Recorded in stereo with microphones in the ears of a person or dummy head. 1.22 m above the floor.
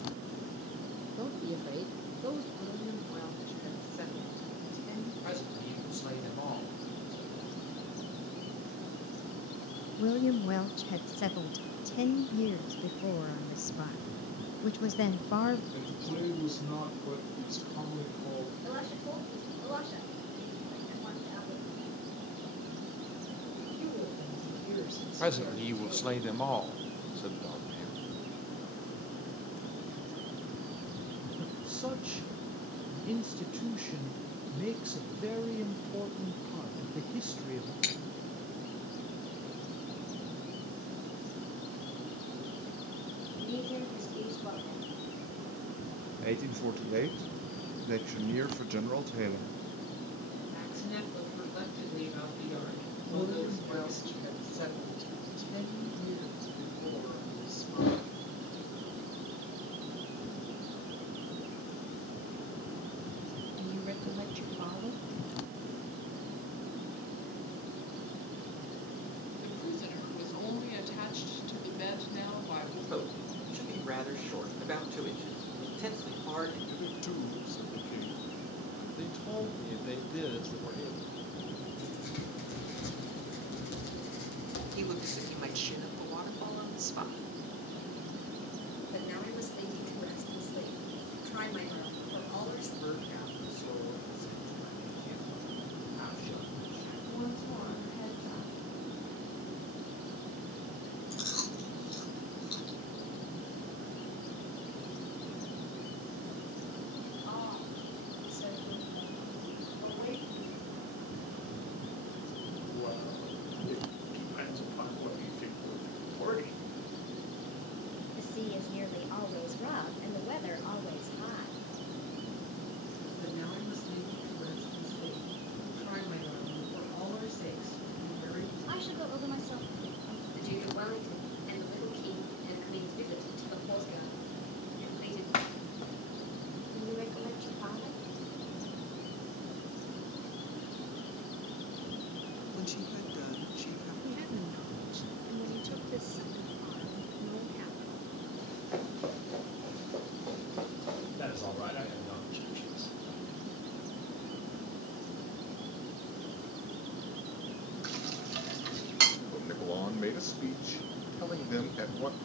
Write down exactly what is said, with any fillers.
Don't be afraid. Those Ottoman Welsh had settled ten. Presently you can slay them all. William Welch had settled ten years before on this spot, which was then far. But the clay was not what is commonly called. Elisha told me. Elisha. You will come to years. Presently you will slay them all, said the old man. Such an institution makes a very important part of the history of it. eighteen forty-eight, electioneer for General Taylor. Maxineff looked reflectively about the yard. William Welch had settled ten years before on this spot. Do you recollect your father? The prisoner was only attached to the bed now by the coat. It should be rather short, about two inches. Intensely hard and give it two, said the king. They told me if they did as they were able. He looked as if he might shin up the waterfall on the spot. But now I was lazy to rest and sleep. Try my room, for all our spur down the soul of the city. How shall we check once more on her head top? Made a speech telling them at what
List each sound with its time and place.
1.2 s a woman speaking: 20° right (ahead or behind), 0.6 m
2.5 s a woman speaking: 10° left (ahead or behind), 2 m
5.2 s a man speaking: 50° left (ahead or behind), 6 m
10.0 s a woman speaking: 70° left (ahead or behind), 0.5 m
15.7 s a man speaking: 20° left (ahead or behind), 8.5 m
18.6 s a woman speaking: 15° right (ahead or behind), 6 m
23.5 s a woman speaking: 40° right (ahead or behind), 5.5 m
25.2 s a man speaking: 5° left (ahead or behind), 0.9 m
31.4 s a man speaking: 5° right (ahead or behind), 0.7 m
37.8 s breaking glass: 60° left (ahead or behind), 3 m
43.4 s a woman speaking: 15° left (ahead or behind), 9 m
46.2 s a man speaking: 55° right (ahead or behind), 0.8 m
50.5 s a woman speaking: 60° left (ahead or behind), 6 m
53.1 s a woman speaking: 25° left (ahead or behind), 10 m
57.8 s a thud: 70° left (ahead or behind), 3 m
63.6 s a woman speaking: 40° right (ahead or behind), 1.5 m
69.4 s a woman speaking: 55° left (ahead or behind), 2.5 m
72.9 s a man speaking: 5° right (ahead or behind), 4 m
76.7 s a man speaking: 75° left (ahead or behind), 1.1 m
79.0 s a man speaking: 5° left (ahead or behind), 1.3 m
81.8 s writing: 60° left (ahead or behind), 4 m
84.8 s a woman speaking: 80° right, 2 m
88.9 s a woman speaking: 70° left (ahead or behind), 6 m
92.8 s a man speaking: 55° left (ahead or behind), 6 m
97.1 s a woman speaking: 25° left (ahead or behind), 3.5 m
101.1 s chewing: 25° left (ahead or behind), 6.5 m
107.2 s a woman speaking: 70° left (ahead or behind), 7 m
112.6 s a man speaking: 60° left (ahead or behind), 3.5 m
118.2 s a woman speaking: 40° left (ahead or behind), 1.7 m
123.2 s a woman speaking: 40° left (ahead or behind), 7 m
128.7 s a woman speaking: 30° right (ahead or behind), 1.9 m
130.3 s a woman speaking: 55° left (ahead or behind), 6.5 m
135.3 s a door slam: 40° left (ahead or behind), 1.7 m
136.7 s a woman speaking: 5° right (ahead or behind), 6.5 m
142.5 s a woman speaking: 80° left, 1.3 m
144.0 s a woman speaking: 55° right (ahead or behind), 0.7 m
148.4 s running footsteps: 5° left (ahead or behind), 6 m; by 151.1 s 30° right (ahead or behind), 6.5 m
151.2 s a man speaking: 20° left (ahead or behind), 7 m
157.8 s dishes clattering: 55° right (ahead or behind), 1.3 m
159.3 s a man speaking: 15° left (ahead or behind), 1.7 m